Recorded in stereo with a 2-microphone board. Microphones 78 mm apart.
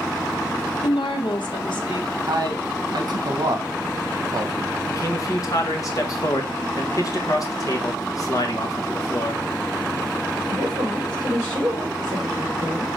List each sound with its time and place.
0.8 s a woman speaking: 85° left, 1.5 m
2.3 s a man speaking: 60° right (ahead or behind), 1.3 m
4.9 s a man speaking: 45° left (ahead or behind), 1.7 m
10.5 s a woman speaking: 30° right (ahead or behind), 4.5 m